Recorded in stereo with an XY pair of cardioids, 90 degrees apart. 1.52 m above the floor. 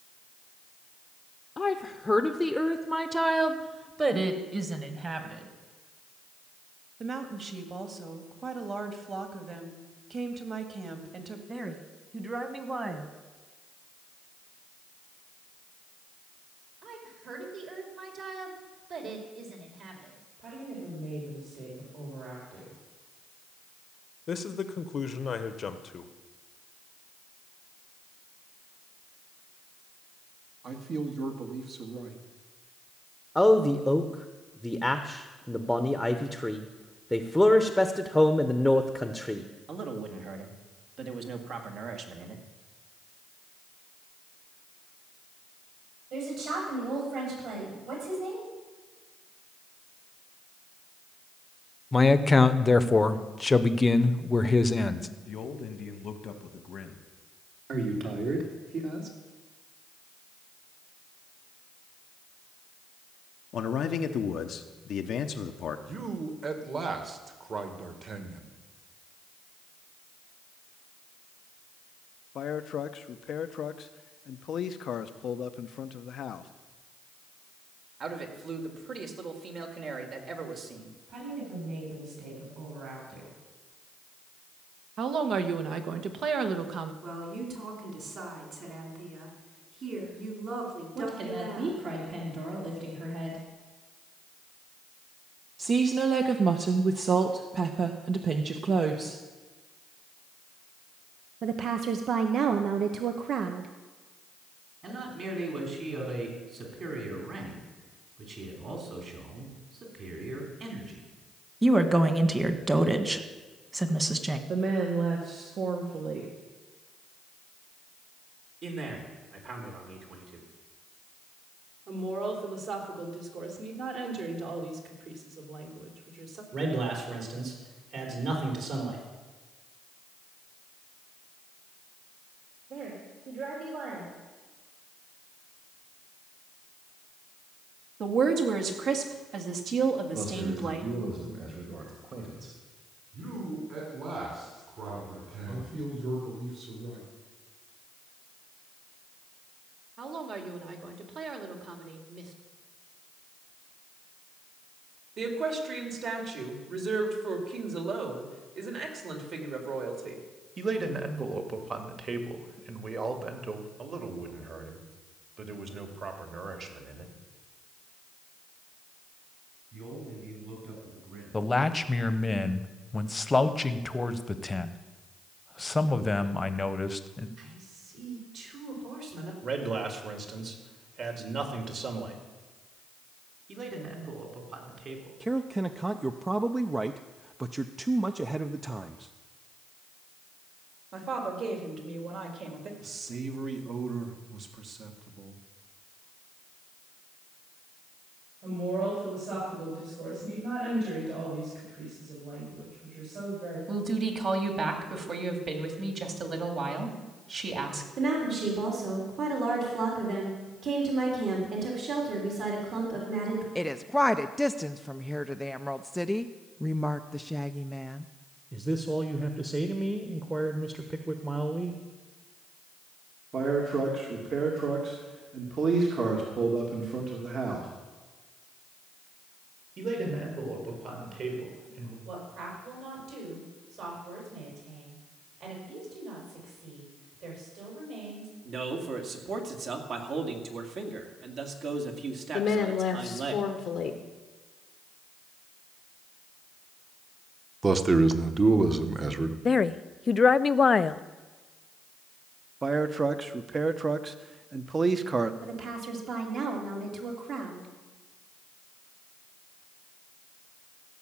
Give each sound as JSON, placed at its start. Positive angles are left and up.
{"t": 1.6, "sound": "a woman speaking", "azimuth_deg": 40, "distance_m": 0.9}
{"t": 7.0, "sound": "a woman speaking", "azimuth_deg": -45, "distance_m": 2.5}
{"t": 11.5, "sound": "a woman speaking", "azimuth_deg": -25, "distance_m": 1.6}
{"t": 16.8, "sound": "a woman speaking", "azimuth_deg": -65, "distance_m": 4.0}
{"t": 20.4, "sound": "a woman speaking", "azimuth_deg": -65, "distance_m": 3.5}
{"t": 24.3, "sound": "a man speaking", "azimuth_deg": 55, "distance_m": 1.1}
{"t": 30.6, "sound": "a man speaking", "azimuth_deg": -65, "distance_m": 1.8}
{"t": 33.4, "sound": "a man speaking", "azimuth_deg": 5, "distance_m": 0.9}
{"t": 39.7, "sound": "a man speaking", "azimuth_deg": -65, "distance_m": 2.0}
{"t": 46.1, "sound": "a woman speaking", "azimuth_deg": -70, "distance_m": 7.5}
{"t": 51.9, "sound": "a man speaking", "azimuth_deg": 25, "distance_m": 0.9}
{"t": 55.3, "sound": "a man speaking", "azimuth_deg": 65, "distance_m": 1.5}
{"t": 57.7, "sound": "a man speaking", "azimuth_deg": -65, "distance_m": 3.0}
{"t": 63.5, "sound": "a man speaking", "azimuth_deg": 70, "distance_m": 0.9}
{"t": 65.9, "sound": "a man speaking", "azimuth_deg": -45, "distance_m": 1.9}
{"t": 72.3, "sound": "a man speaking", "azimuth_deg": 70, "distance_m": 0.8}
{"t": 78.0, "sound": "a man speaking", "azimuth_deg": -55, "distance_m": 2.5}
{"t": 81.1, "sound": "a woman speaking", "azimuth_deg": -65, "distance_m": 7.5}
{"t": 85.0, "sound": "a woman speaking", "azimuth_deg": -70, "distance_m": 1.3}
{"t": 87.0, "sound": "a woman speaking", "azimuth_deg": -55, "distance_m": 4.5}
{"t": 91.0, "sound": "a woman speaking", "azimuth_deg": -70, "distance_m": 3.0}
{"t": 95.6, "sound": "a woman speaking", "azimuth_deg": -55, "distance_m": 1.0}
{"t": 101.4, "sound": "a woman speaking", "azimuth_deg": -65, "distance_m": 0.8}
{"t": 104.8, "sound": "a man speaking", "azimuth_deg": -55, "distance_m": 3.5}
{"t": 111.6, "sound": "a woman speaking", "azimuth_deg": -20, "distance_m": 1.5}
{"t": 114.5, "sound": "a woman speaking", "azimuth_deg": -65, "distance_m": 1.7}
{"t": 118.6, "sound": "a man speaking", "azimuth_deg": -60, "distance_m": 2.5}
{"t": 121.9, "sound": "a woman speaking", "azimuth_deg": -65, "distance_m": 3.5}
{"t": 126.5, "sound": "a man speaking", "azimuth_deg": -65, "distance_m": 4.0}
{"t": 132.7, "sound": "a woman speaking", "azimuth_deg": -65, "distance_m": 3.5}
{"t": 138.0, "sound": "a woman speaking", "azimuth_deg": -70, "distance_m": 2.0}
{"t": 140.1, "sound": "a man speaking", "azimuth_deg": -55, "distance_m": 2.5}
{"t": 143.1, "sound": "a man speaking", "azimuth_deg": -60, "distance_m": 4.5}
{"t": 145.5, "sound": "a man speaking", "azimuth_deg": -60, "distance_m": 7.0}
{"t": 150.0, "sound": "a woman speaking", "azimuth_deg": -55, "distance_m": 2.5}
{"t": 155.2, "sound": "a woman speaking", "azimuth_deg": -60, "distance_m": 3.0}
{"t": 160.6, "sound": "a man speaking", "azimuth_deg": -40, "distance_m": 1.8}
{"t": 163.8, "sound": "a man speaking", "azimuth_deg": -50, "distance_m": 2.5}
{"t": 169.7, "sound": "a man speaking", "azimuth_deg": -65, "distance_m": 6.5}
{"t": 171.3, "sound": "a man speaking", "azimuth_deg": 25, "distance_m": 1.0}
{"t": 177.4, "sound": "a man speaking", "azimuth_deg": -65, "distance_m": 4.5}
{"t": 179.4, "sound": "a man speaking", "azimuth_deg": -55, "distance_m": 2.5}
{"t": 183.5, "sound": "a man speaking", "azimuth_deg": -50, "distance_m": 3.5}
{"t": 185.2, "sound": "a man speaking", "azimuth_deg": -20, "distance_m": 0.6}
{"t": 190.9, "sound": "a woman speaking", "azimuth_deg": -60, "distance_m": 3.0}
{"t": 192.8, "sound": "a man speaking", "azimuth_deg": -55, "distance_m": 1.5}
{"t": 198.4, "sound": "a woman speaking", "azimuth_deg": -65, "distance_m": 6.5}
{"t": 203.7, "sound": "a woman speaking", "azimuth_deg": -50, "distance_m": 2.5}
{"t": 208.0, "sound": "a woman speaking", "azimuth_deg": -65, "distance_m": 3.5}
{"t": 213.6, "sound": "a woman speaking", "azimuth_deg": 5, "distance_m": 0.5}
{"t": 218.5, "sound": "a man speaking", "azimuth_deg": -20, "distance_m": 1.2}
{"t": 223.3, "sound": "a man speaking", "azimuth_deg": -60, "distance_m": 2.0}
{"t": 229.8, "sound": "a man speaking", "azimuth_deg": -55, "distance_m": 6.0}
{"t": 232.1, "sound": "a woman speaking", "azimuth_deg": -70, "distance_m": 6.5}
{"t": 238.4, "sound": "a man speaking", "azimuth_deg": -65, "distance_m": 2.0}
{"t": 242.3, "sound": "a woman speaking", "azimuth_deg": 70, "distance_m": 1.1}
{"t": 247.6, "sound": "a man speaking", "azimuth_deg": -30, "distance_m": 1.2}
{"t": 249.4, "sound": "a woman speaking", "azimuth_deg": 40, "distance_m": 0.5}
{"t": 252.6, "sound": "a man speaking", "azimuth_deg": -35, "distance_m": 1.0}
{"t": 255.4, "sound": "a woman speaking", "azimuth_deg": -65, "distance_m": 2.5}